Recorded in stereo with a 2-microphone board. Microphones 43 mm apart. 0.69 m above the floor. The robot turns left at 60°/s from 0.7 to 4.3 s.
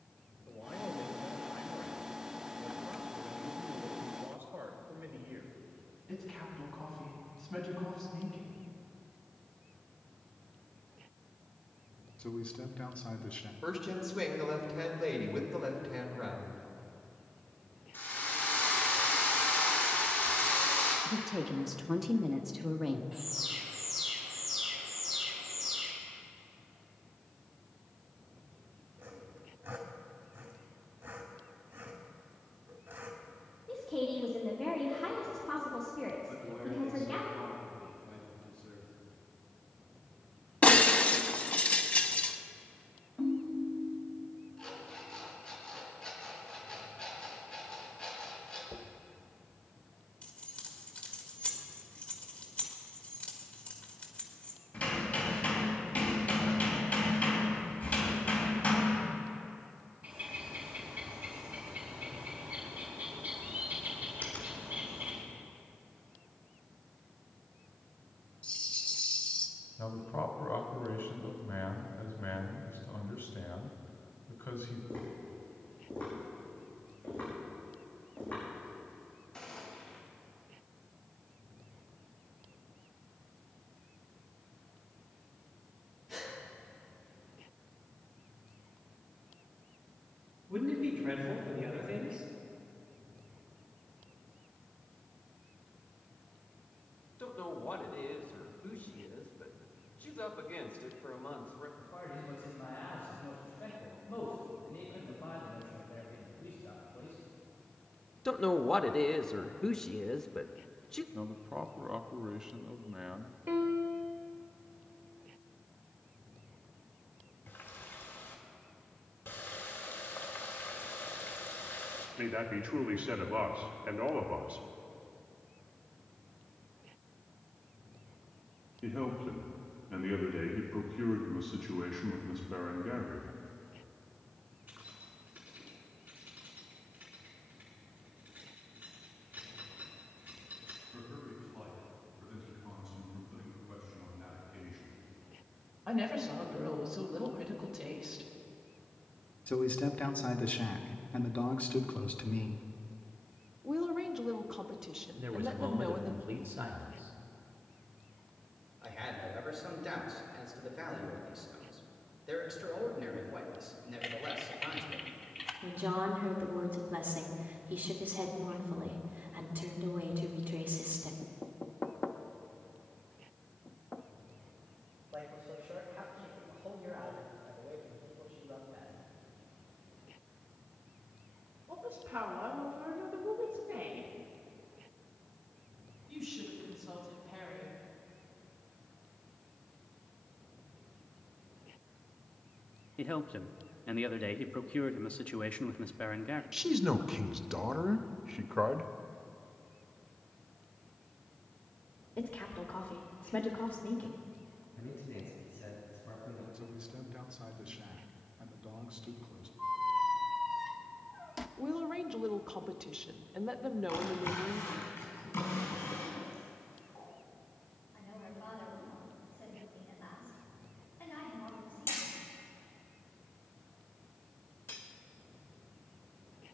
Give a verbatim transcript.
The Wyoming time around was lost heart for many years. It's capital coffee. Smetjakov's making. So we stepped outside the shack. First gen swing the left-hand lady with the left-hand round. It had taken us twenty minutes to arrange. Miss Katie was in the very highest possible spirits because her gap. Now the proper operation of man as man is to understand, because he... Wouldn't it be dreadful for the other things? Don't know what it is or who she is, but she's up against it for a month. Party's what's in my eyes is most respectful. Most. And they couldn't define the notion of there being a police stop place. Don't know what it is or who she is, but she... Now the proper operation of man... May that be truly said of us, and all of us. He helped him, and the other day he procured him a situation with Miss Berengaria. Her hurried flight prevented Constant from putting a question on that occasion. I never saw a girl with so little critical taste. So we stepped outside the shack, and the dog stood close to me. We'll arrange a little competition there and let them know in the complete silence. I had, however, some doubts as to the value of these stones. Their extraordinary whiteness nevertheless surprised me. When John heard the words of blessing, he shook his head mournfully and turned away to retrace his step. Life was so short, how can you keep a whole year out of it, like away from the people she loved best? Well, Miss Paula will learn of the woman's name. You should have consulted Perry. He helped him, and the other day he procured him a situation with Miss Berengaria. She's no king's daughter, she cried. It's capital coffee. Smetjakov's thinking. I need to Nancy, he said, sparkling up. So we stepped outside the shack, and the dog stood close. We'll arrange a little competition and let them know in the neighboring. I know where father will go, said Lily at last, and I have already seen him.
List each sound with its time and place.
0.5 s a man speaking: 120° left, 3 m; by 5.5 s 95° right, 3 m
6.1 s a woman speaking: 10° left (ahead or behind), 6.5 m
12.2 s a man speaking: 30° left (ahead or behind), 1.2 m
13.6 s a woman speaking: 10° right (ahead or behind), 2.5 m
17.9 s a drill: 55° left (ahead or behind), 4.5 m
21.1 s a woman speaking: 5° right (ahead or behind), 1.2 m
23.1 s an alarm: 5° right (ahead or behind), 4 m
29.0 s sawing: 60° right (ahead or behind), 2 m
33.7 s a woman speaking: 10° left (ahead or behind), 1.6 m
36.3 s a man speaking: 25° left (ahead or behind), 6.5 m
40.6 s breaking glass: 35° left (ahead or behind), 0.8 m
43.2 s a ringtone: 20° left (ahead or behind), 2 m
44.6 s an alarm clock: 20° left (ahead or behind), 4.5 m
48.7 s a dropped coin: 5° right (ahead or behind), 1.2 m
50.2 s keys jangling: 35° left (ahead or behind), 1.7 m
54.7 s hammering: 35° left (ahead or behind), 3 m
60.0 s a bird: 45° right (ahead or behind), 4 m
64.2 s a finger snap: 50° left (ahead or behind), 2.5 m
68.4 s a rattle: 30° left (ahead or behind), 0.9 m
69.8 s a man speaking: 75° left (ahead or behind), 2 m
74.9 s tapping: 40° left (ahead or behind), 6.5 m
79.3 s a gunshot: 20° left (ahead or behind), 4 m
86.1 s a gasp: centre (ahead or behind), 6.5 m
90.5 s a man speaking: 30° right (ahead or behind), 6 m
97.2 s a woman speaking: 45° left (ahead or behind), 1.5 m
101.8 s a man speaking: 65° left (ahead or behind), 4 m
108.2 s a woman speaking: 15° left (ahead or behind), 0.5 m
111.1 s a man speaking: 15° right (ahead or behind), 0.7 m
113.5 s a piano: 65° right (ahead or behind), 1.3 m
117.5 s a running tap: 70° left (ahead or behind), 1.9 m
122.2 s a man speaking: 40° right (ahead or behind), 1.5 m
128.8 s a man speaking: centre (ahead or behind), 1.1 m
134.7 s keys jangling: 45° right (ahead or behind), 4.5 m
140.9 s a man speaking: 15° right (ahead or behind), 4 m
145.9 s a woman speaking: 15° right (ahead or behind), 2.5 m
149.5 s a man speaking: 40° left (ahead or behind), 1.1 m
153.6 s a woman speaking: 15° right (ahead or behind), 1.1 m
155.2 s a man speaking: 60° right (ahead or behind), 1.2 m
158.8 s a man speaking: 10° right (ahead or behind), 3 m
164.0 s typing on a keyboard: 5° left (ahead or behind), 0.9 m
165.6 s a woman speaking: 50° right (ahead or behind), 1.9 m
171.2 s knocking: 35° left (ahead or behind), 0.7 m
175.1 s a man speaking: 40° right (ahead or behind), 2.5 m
181.7 s a woman speaking: 65° right (ahead or behind), 2.0 m
186.1 s a woman speaking: 5° right (ahead or behind), 5 m
193.0 s a man speaking: 35° left (ahead or behind), 0.5 m
196.5 s a man speaking: 10° right (ahead or behind), 0.7 m
202.2 s a woman speaking: 55° left (ahead or behind), 1.2 m
204.8 s a man speaking: 80° left, 6 m
206.5 s a man speaking: 25° right (ahead or behind), 1.7 m
209.6 s a squeak: 5° right (ahead or behind), 0.7 m
211.6 s a woman speaking: 15° right (ahead or behind), 0.7 m
213.9 s a drawer: 90° left, 3 m
217.9 s a woman speaking: 55° left (ahead or behind), 5 m
221.9 s hammering: 80° left, 4 m
224.7 s cutlery clinking: 60° left (ahead or behind), 1.4 m